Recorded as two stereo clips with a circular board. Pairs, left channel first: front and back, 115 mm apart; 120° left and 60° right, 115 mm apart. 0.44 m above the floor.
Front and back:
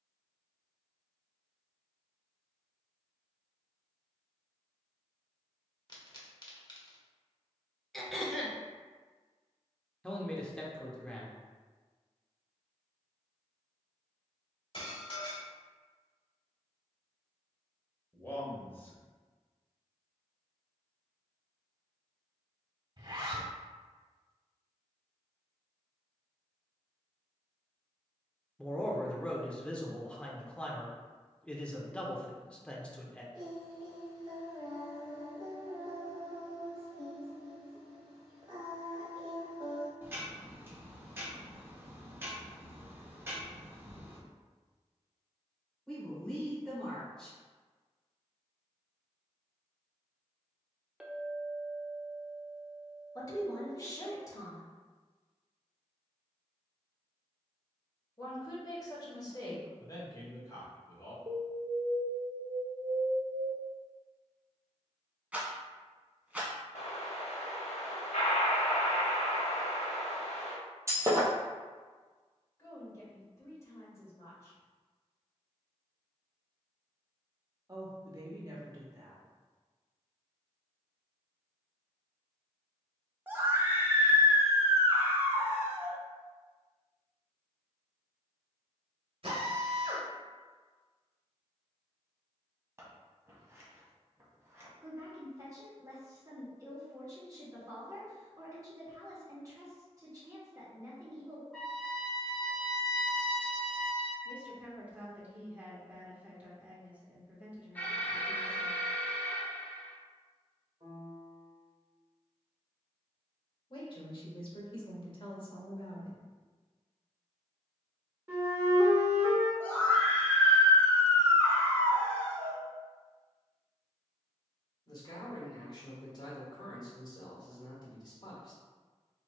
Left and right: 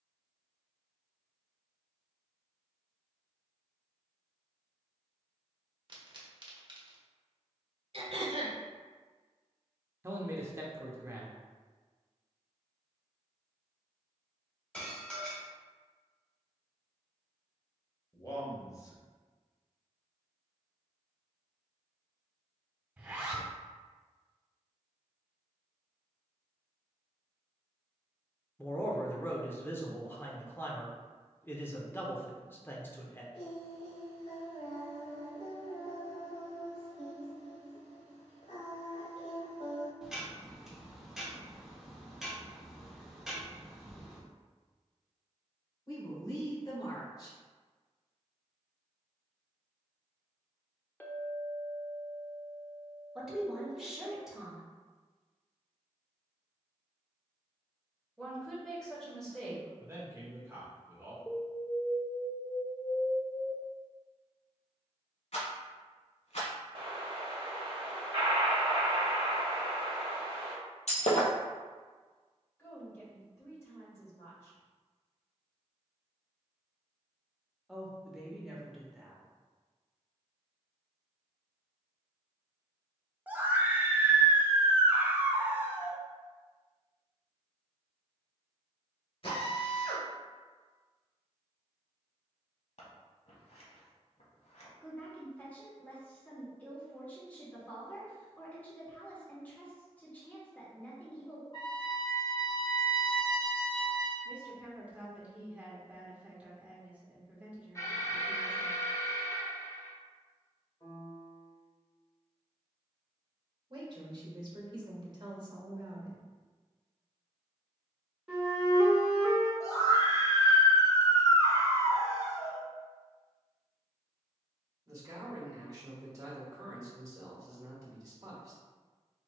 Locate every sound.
5.9 s a pop: 30° right, 0.9 m
7.9 s throat clearing: 90° right, 0.9 m
10.0 s a man speaking: 65° right, 0.7 m
14.7 s dishes clattering: 45° left, 1.4 m
18.1 s a man speaking: 70° left, 1.4 m
23.0 s a zipper: 135° right, 1.4 m
28.6 s a man speaking: 70° left, 0.8 m
33.3 s singing: 130° left, 1.2 m
40.0 s ticking: 140° right, 0.7 m
45.9 s a woman speaking: 85° left, 1.5 m
51.0 s a clink: 110° left, 0.6 m
53.1 s a woman speaking: 25° left, 1.3 m
58.2 s a woman speaking: 40° left, 1.8 m
59.8 s a man speaking: 15° right, 1.2 m
61.3 s an alarm: 160° right, 0.7 m
65.3 s a rattle: 100° left, 1.3 m
66.8 s an explosion: 15° right, 0.9 m
70.9 s breaking glass: 115° left, 1.3 m
72.6 s a woman speaking: 60° left, 1.4 m
77.7 s a woman speaking: 145° right, 1.0 m
83.3 s a scream: 125° right, 0.8 m
89.2 s a drill: 150° left, 1.4 m
92.8 s scissors: 115° left, 1.2 m
94.8 s a woman speaking: straight behind, 1.3 m
101.5 s a trumpet: 85° left, 1.4 m
104.2 s a woman speaking: 120° right, 1.0 m
107.8 s an alarm: 70° left, 0.7 m
110.8 s a piano: 160° left, 1.2 m
113.7 s a woman speaking: 25° right, 1.1 m
118.3 s a flute: 135° right, 1.5 m
119.6 s a scream: 70° left, 1.3 m
124.9 s a man speaking: 20° right, 1.3 m